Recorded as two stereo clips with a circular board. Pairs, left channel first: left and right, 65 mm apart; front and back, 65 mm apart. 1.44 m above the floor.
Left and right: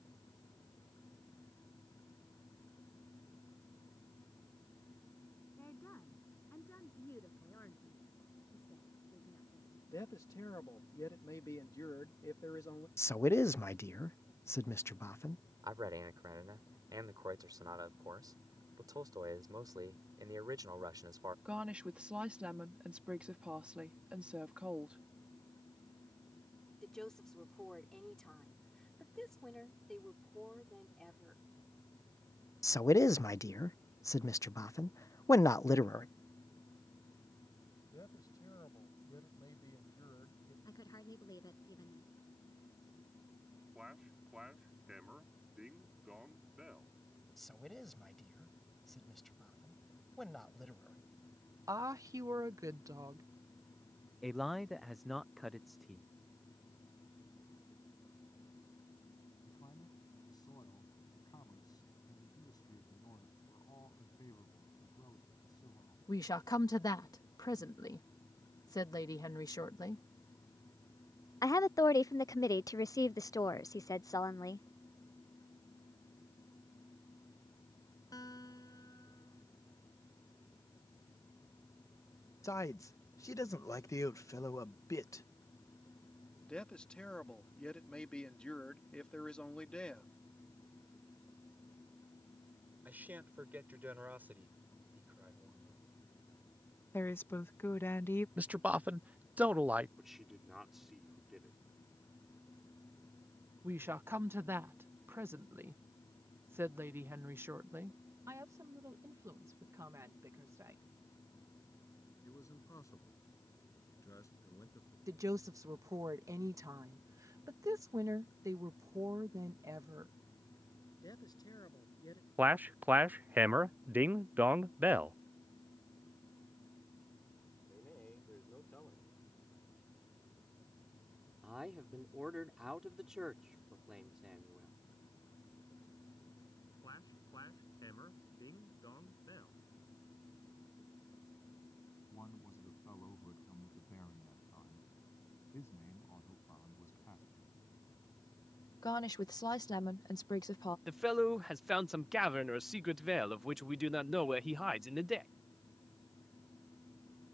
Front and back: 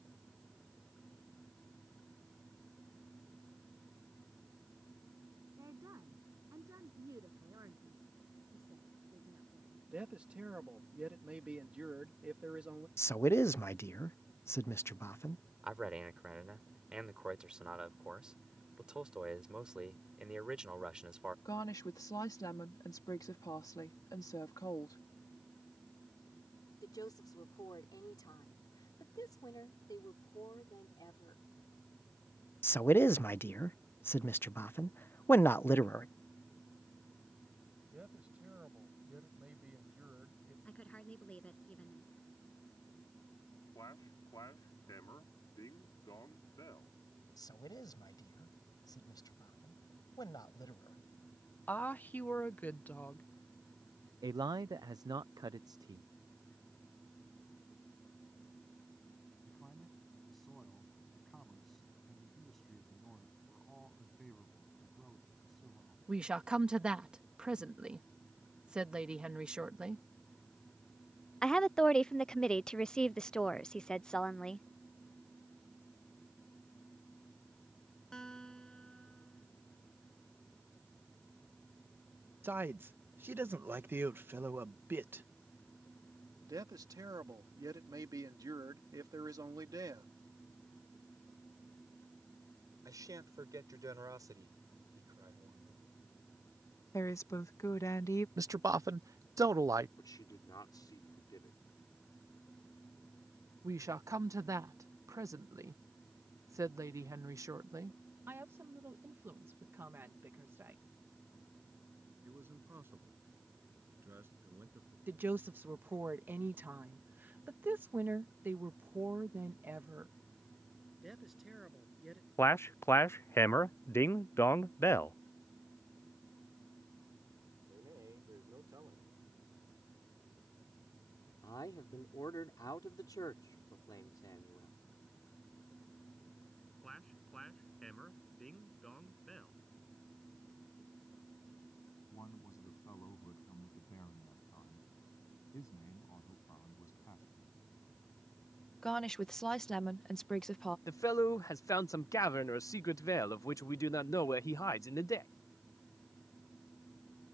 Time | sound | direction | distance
5.6 | a woman speaking | 145° left | ?
9.9 | a man speaking | 110° left | ?
13.0 | a man speaking | 45° left | ?
15.6 | a man speaking | 105° right | ?
21.4 | a woman speaking | 20° right | ?
26.8 | a woman speaking | 5° left | ?
32.6 | a man speaking | 55° left | ?
37.9 | a man speaking | 105° left | ?
40.6 | a woman speaking | 70° left | ?
43.8 | a man speaking | 10° right | ?
47.4 | a man speaking | straight ahead | ?
51.7 | a woman speaking | 60° right | ?
54.2 | a man speaking | straight behind | ?
59.5 | a man speaking | 85° left | ?
66.1 | a woman speaking | 105° left | ?
71.4 | a woman speaking | 75° left | ?
78.1 | a guitar | 80° left | ?
82.4 | a man speaking | 125° left | ?
86.5 | a man speaking | 165° left | ?
92.8 | a man speaking | 155° right | ?
96.9 | a woman speaking | 35° left | ?
98.4 | a man speaking | 155° right | ?
100.0 | a man speaking | 5° right | ?
103.6 | a woman speaking | 145° right | ?
108.3 | a woman speaking | 130° right | ?
112.2 | a man speaking | 125° left | ?
115.1 | a woman speaking | 120° right | ?
121.0 | a man speaking | 95° left | ?
122.4 | a man speaking | 35° right | ?
127.7 | a man speaking | 155° left | ?
131.4 | a man speaking | 10° right | ?
136.8 | a man speaking | 80° left | ?
142.1 | a man speaking | 40° left | ?
148.8 | a woman speaking | 80° left | ?
150.9 | a man speaking | 5° right | ?